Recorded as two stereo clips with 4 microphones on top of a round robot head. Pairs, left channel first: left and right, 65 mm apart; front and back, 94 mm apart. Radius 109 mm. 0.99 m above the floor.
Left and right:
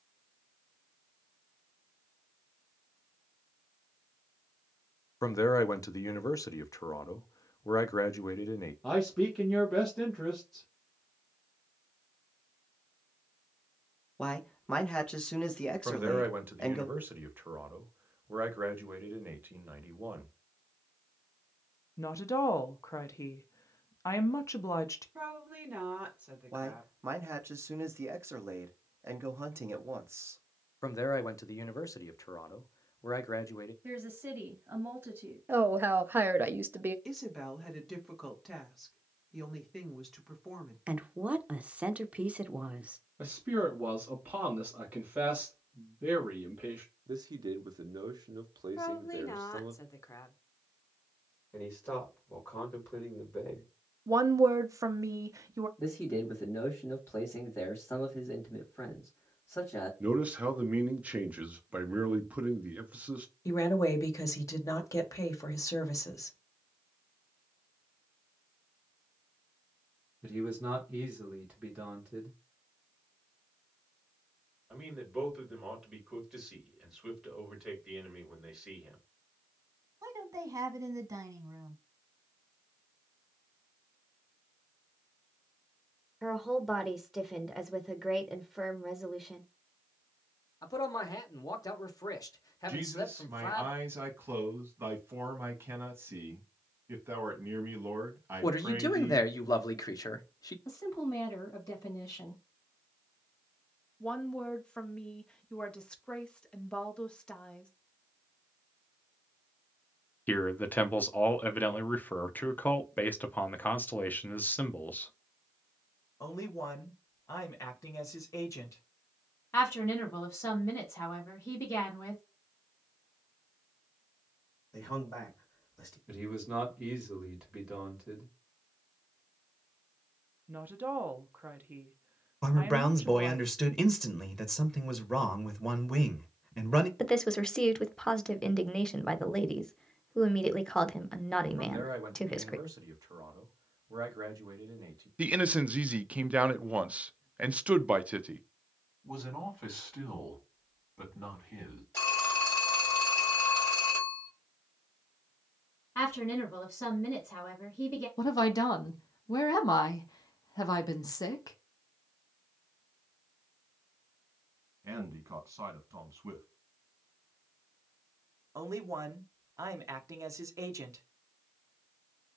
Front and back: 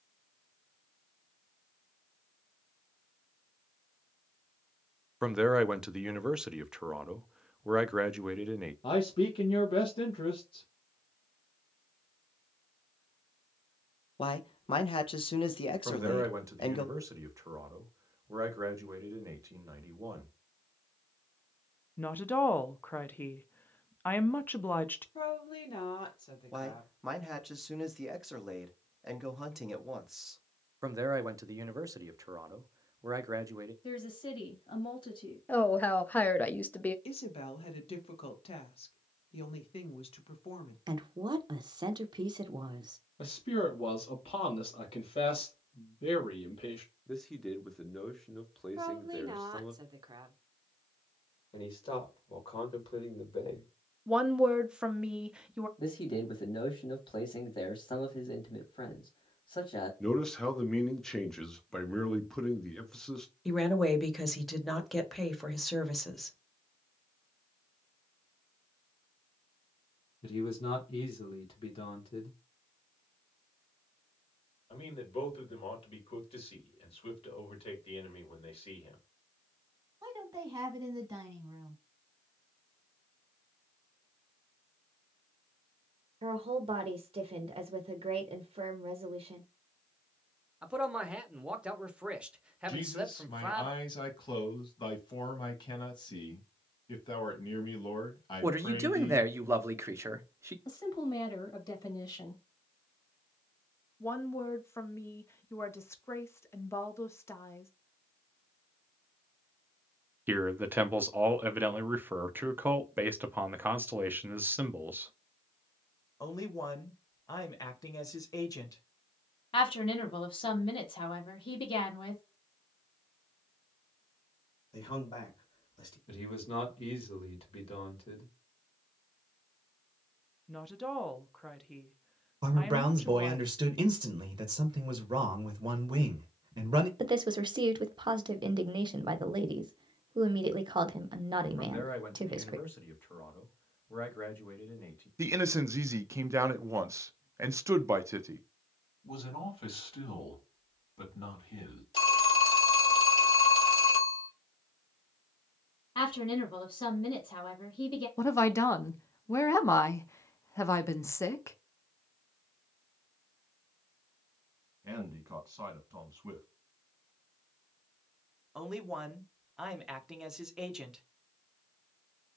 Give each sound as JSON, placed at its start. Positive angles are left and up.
{"t": 5.2, "sound": "a man speaking", "azimuth_deg": 100, "distance_m": 0.5}
{"t": 8.8, "sound": "a man speaking", "azimuth_deg": 5, "distance_m": 0.8}
{"t": 14.2, "sound": "a man speaking", "azimuth_deg": 15, "distance_m": 0.6}
{"t": 15.8, "sound": "a man speaking", "azimuth_deg": -140, "distance_m": 0.9}
{"t": 22.0, "sound": "a woman speaking", "azimuth_deg": 70, "distance_m": 0.6}
{"t": 25.1, "sound": "a woman speaking", "azimuth_deg": -25, "distance_m": 1.1}
{"t": 26.5, "sound": "a man speaking", "azimuth_deg": -95, "distance_m": 0.6}
{"t": 30.8, "sound": "a man speaking", "azimuth_deg": 125, "distance_m": 0.5}
{"t": 33.8, "sound": "a woman speaking", "azimuth_deg": -30, "distance_m": 1.3}
{"t": 35.5, "sound": "a woman speaking", "azimuth_deg": -60, "distance_m": 0.5}
{"t": 37.0, "sound": "a woman speaking", "azimuth_deg": 0, "distance_m": 0.9}
{"t": 40.9, "sound": "a woman speaking", "azimuth_deg": -155, "distance_m": 0.6}
{"t": 43.2, "sound": "a man speaking", "azimuth_deg": -20, "distance_m": 1.5}
{"t": 47.1, "sound": "a man speaking", "azimuth_deg": -85, "distance_m": 0.7}
{"t": 48.8, "sound": "a woman speaking", "azimuth_deg": 135, "distance_m": 0.8}
{"t": 51.5, "sound": "a man speaking", "azimuth_deg": 30, "distance_m": 1.8}
{"t": 54.1, "sound": "a woman speaking", "azimuth_deg": -100, "distance_m": 0.6}
{"t": 55.8, "sound": "a man speaking", "azimuth_deg": 30, "distance_m": 2.0}
{"t": 60.0, "sound": "a man speaking", "azimuth_deg": -75, "distance_m": 0.7}
{"t": 63.5, "sound": "a woman speaking", "azimuth_deg": 90, "distance_m": 1.0}
{"t": 70.2, "sound": "a man speaking", "azimuth_deg": -20, "distance_m": 1.1}
{"t": 74.7, "sound": "a man speaking", "azimuth_deg": -5, "distance_m": 1.9}
{"t": 80.0, "sound": "a woman speaking", "azimuth_deg": -115, "distance_m": 1.2}
{"t": 86.2, "sound": "a woman speaking", "azimuth_deg": 175, "distance_m": 0.6}
{"t": 90.6, "sound": "a man speaking", "azimuth_deg": 100, "distance_m": 0.8}
{"t": 92.7, "sound": "a man speaking", "azimuth_deg": -40, "distance_m": 1.2}
{"t": 98.4, "sound": "a man speaking", "azimuth_deg": 115, "distance_m": 0.7}
{"t": 100.7, "sound": "a woman speaking", "azimuth_deg": 45, "distance_m": 1.4}
{"t": 104.0, "sound": "a woman speaking", "azimuth_deg": 25, "distance_m": 0.8}
{"t": 110.3, "sound": "a man speaking", "azimuth_deg": 130, "distance_m": 0.7}
{"t": 116.2, "sound": "a man speaking", "azimuth_deg": 50, "distance_m": 1.2}
{"t": 119.5, "sound": "a woman speaking", "azimuth_deg": 35, "distance_m": 1.1}
{"t": 124.7, "sound": "a man speaking", "azimuth_deg": 35, "distance_m": 1.9}
{"t": 126.1, "sound": "a man speaking", "azimuth_deg": -10, "distance_m": 1.7}
{"t": 130.5, "sound": "a woman speaking", "azimuth_deg": -85, "distance_m": 0.7}
{"t": 132.4, "sound": "a man speaking", "azimuth_deg": 170, "distance_m": 0.8}
{"t": 137.0, "sound": "a woman speaking", "azimuth_deg": 170, "distance_m": 0.7}
{"t": 141.6, "sound": "a man speaking", "azimuth_deg": -70, "distance_m": 0.9}
{"t": 145.2, "sound": "a man speaking", "azimuth_deg": -145, "distance_m": 0.5}
{"t": 149.0, "sound": "a man speaking", "azimuth_deg": 20, "distance_m": 1.9}
{"t": 151.9, "sound": "a phone ringing", "azimuth_deg": 25, "distance_m": 1.8}
{"t": 155.9, "sound": "a woman speaking", "azimuth_deg": 35, "distance_m": 2.0}
{"t": 158.2, "sound": "a woman speaking", "azimuth_deg": 60, "distance_m": 0.6}
{"t": 164.8, "sound": "a man speaking", "azimuth_deg": -115, "distance_m": 1.3}
{"t": 168.6, "sound": "a man speaking", "azimuth_deg": -95, "distance_m": 0.8}